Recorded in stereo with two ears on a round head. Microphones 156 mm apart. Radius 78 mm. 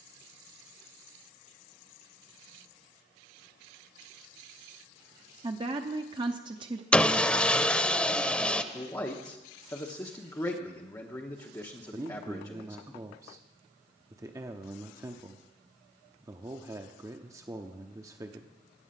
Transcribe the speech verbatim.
A badly constituted The lights have assisted greatly in rendering the traditions of the Aborigines. My corpse, with the arrow in my temple, the whole head greatly swollen and disfigured.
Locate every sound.
5.4 s a woman speaking: 25° right (ahead or behind), 0.6 m
6.9 s sawing: 5° left (ahead or behind), 0.6 m
8.7 s a man speaking: 15° left (ahead or behind), 1.0 m
11.9 s a man speaking: 20° right (ahead or behind), 0.7 m